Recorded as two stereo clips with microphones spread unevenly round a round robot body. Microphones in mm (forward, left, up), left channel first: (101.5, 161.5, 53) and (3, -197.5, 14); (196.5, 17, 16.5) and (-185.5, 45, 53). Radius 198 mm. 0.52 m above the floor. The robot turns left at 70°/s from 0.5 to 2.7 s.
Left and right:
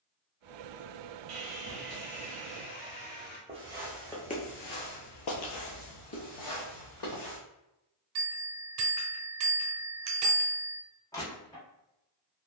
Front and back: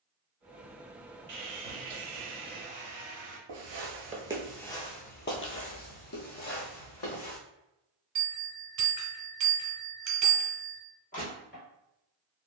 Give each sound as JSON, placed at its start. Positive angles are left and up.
{"t": 1.3, "sound": "sawing", "azimuth_deg": -140, "distance_m": 0.7}
{"t": 3.5, "sound": "footsteps", "azimuth_deg": 180, "distance_m": 0.7}
{"t": 8.2, "sound": "a bell", "azimuth_deg": -135, "distance_m": 0.7}
{"t": 11.1, "sound": "crushing", "azimuth_deg": -10, "distance_m": 1.2}